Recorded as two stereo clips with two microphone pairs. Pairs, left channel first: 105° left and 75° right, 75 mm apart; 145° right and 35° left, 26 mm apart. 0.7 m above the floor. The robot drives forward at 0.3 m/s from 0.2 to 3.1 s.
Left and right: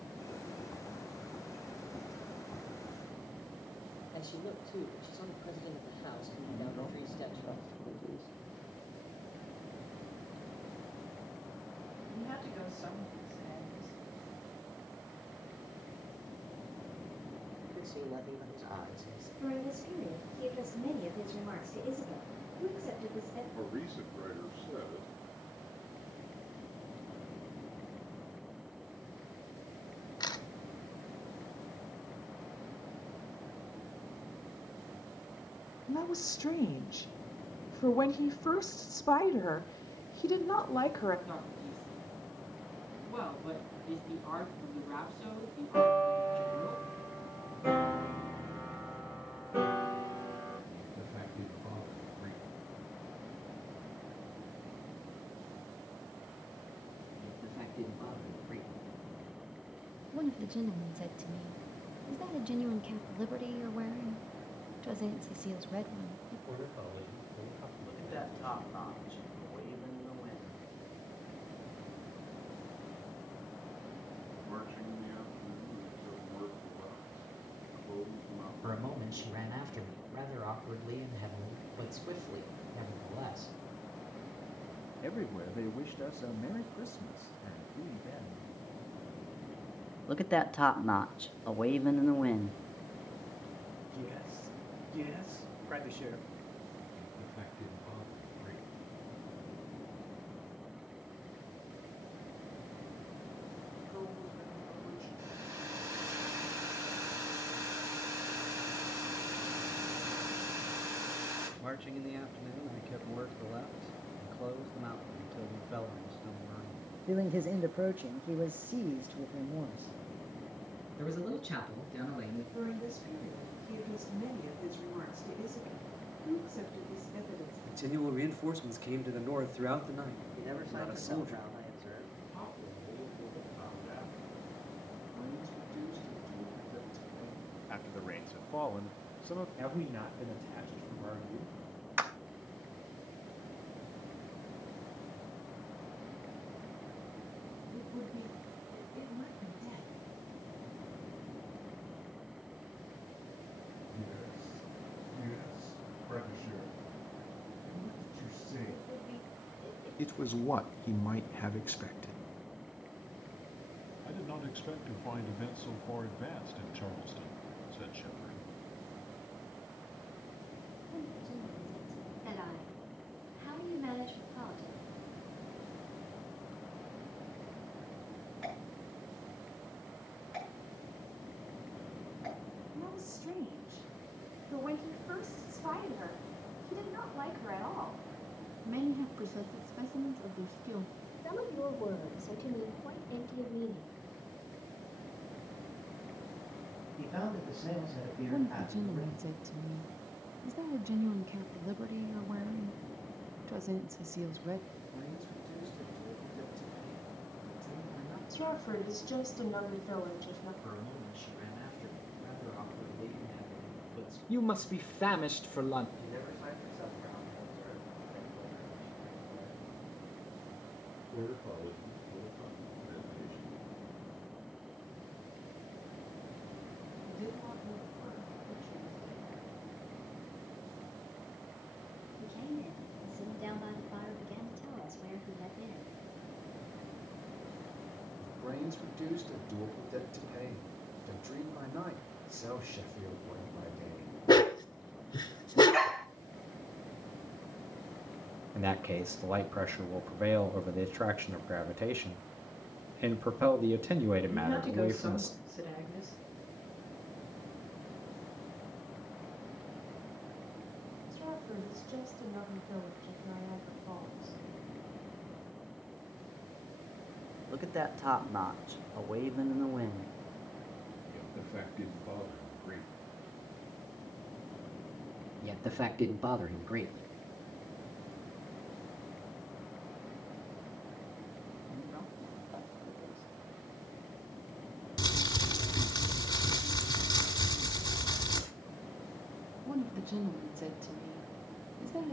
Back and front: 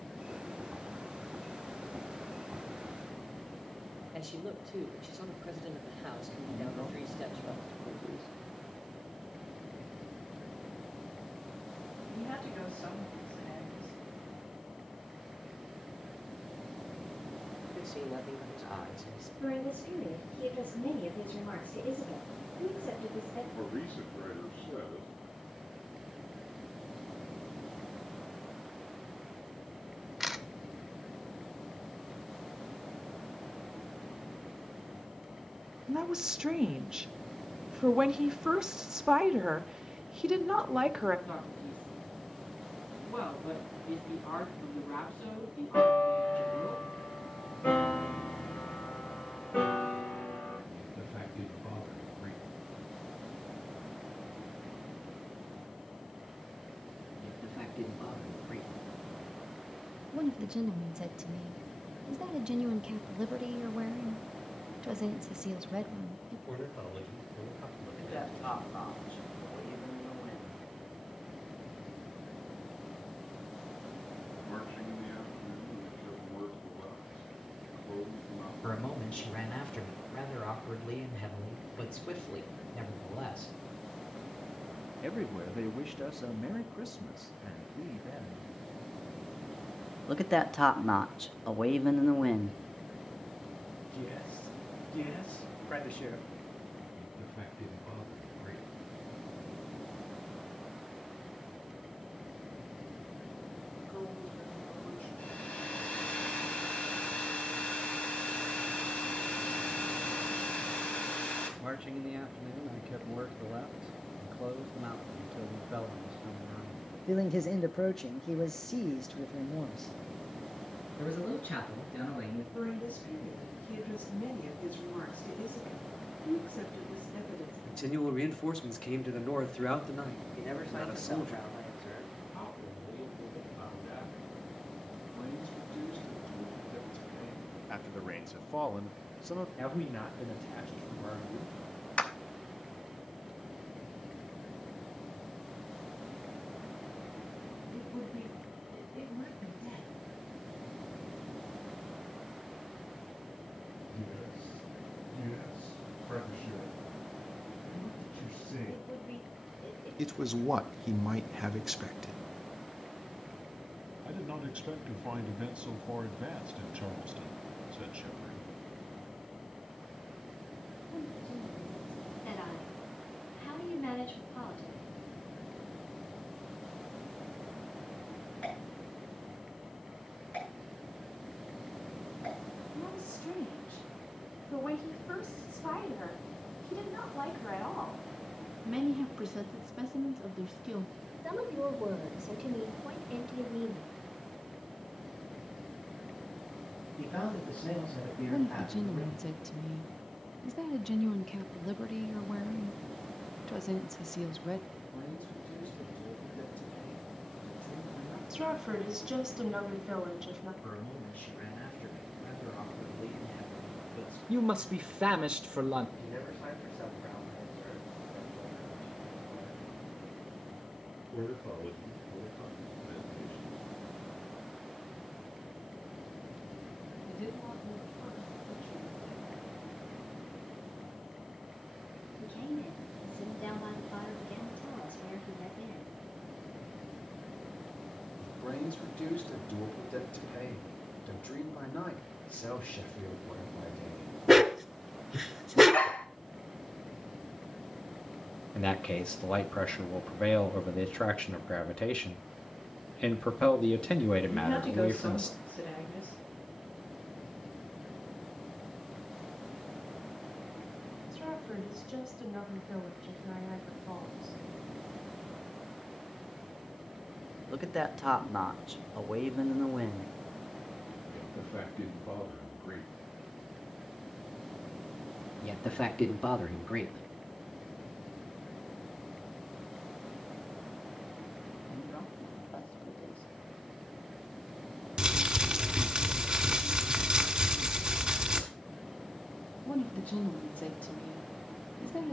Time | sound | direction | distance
4.1 | a man speaking | 120° left | 1.2 m
6.5 | a woman speaking | 145° left | 1.0 m
12.1 | a woman speaking | 165° right | 4.5 m
17.6 | a man speaking | 85° right | 2 m
19.4 | a woman speaking | 155° right | 6 m
23.5 | a man speaking | 150° right | 7 m
30.2 | a camera shutter | 120° left | 0.7 m
35.9 | a woman speaking | 100° left | 0.7 m
41.3 | a man speaking | 165° right | 7 m
45.7 | a piano | 130° right | 8 m
50.7 | a man speaking | 130° right | 4.5 m
57.2 | a man speaking | 150° right | 5 m
60.1 | a woman speaking | 10° right | 0.7 m
66.5 | a man speaking | 110° right | 3 m
67.8 | a man speaking | 175° right | 3 m
74.4 | a man speaking | 140° right | 7.5 m
78.6 | a man speaking | 100° right | 2.5 m
85.0 | a man speaking | 120° left | 0.5 m
90.1 | a man speaking | 160° left | 0.6 m
93.9 | a man speaking | 135° right | 1.6 m
96.9 | a man speaking | 160° right | 5.5 m
103.8 | a woman speaking | 125° right | 5 m
105.2 | a hair dryer | 125° right | 1.9 m
111.6 | a man speaking | 5° right | 0.8 m
117.1 | a man speaking | 90° right | 0.5 m
121.0 | a man speaking | 170° right | 7 m
122.5 | a woman speaking | 130° right | 7 m
127.7 | a man speaking | 95° right | 1.2 m
130.4 | a man speaking | 95° right | 1.4 m
132.3 | a man speaking | 170° right | 5 m
134.9 | a man speaking | 120° right | 4.5 m
137.7 | a man speaking | 150° left | 0.6 m
139.6 | a man speaking | 105° right | 1.2 m
142.0 | a clap | 125° right | 0.8 m
147.7 | a woman speaking | 135° right | 5.5 m
153.9 | a man speaking | 120° right | 5.5 m
158.7 | a woman speaking | 160° right | 7 m
160.0 | a man speaking | 95° left | 0.6 m
164.1 | a man speaking | 50° left | 0.8 m
170.9 | a woman speaking | 165° right | 2 m
172.2 | a woman speaking | 140° right | 7 m
178.4 | a pop | 155° right | 6.5 m
182.7 | a woman speaking | 125° right | 5 m
188.7 | a woman speaking | 30° right | 1.1 m
191.2 | a woman speaking | 115° left | 1.4 m
197.0 | a man speaking | 160° right | 4.5 m
198.3 | a woman speaking | 75° right | 0.5 m
204.7 | a man speaking | 170° right | 5.5 m
208.3 | a woman speaking | 105° left | 1.9 m
210.6 | a man speaking | 155° right | 7 m
214.3 | a man speaking | 60° left | 0.6 m
216.0 | a man speaking | 130° right | 6.5 m
221.1 | a man speaking | 125° right | 6.5 m
227.1 | a woman speaking | 135° right | 5.5 m
232.2 | a woman speaking | 140° right | 3.5 m
238.2 | a man speaking | 125° right | 2.5 m
244.3 | a dog barking | 120° left | 0.7 m
245.7 | a dog barking | 165° right | 0.8 m
248.6 | a man speaking | 115° right | 0.7 m
254.3 | a woman speaking | 135° right | 6.5 m
261.1 | a woman speaking | 60° right | 1.8 m
267.5 | a man speaking | 45° right | 0.7 m
271.1 | a man speaking | 140° right | 8.5 m
275.4 | a man speaking | 105° right | 1.2 m
281.7 | a woman speaking | 130° right | 1.7 m
285.0 | crumpling | 95° left | 1.5 m
289.6 | a woman speaking | 135° right | 1.7 m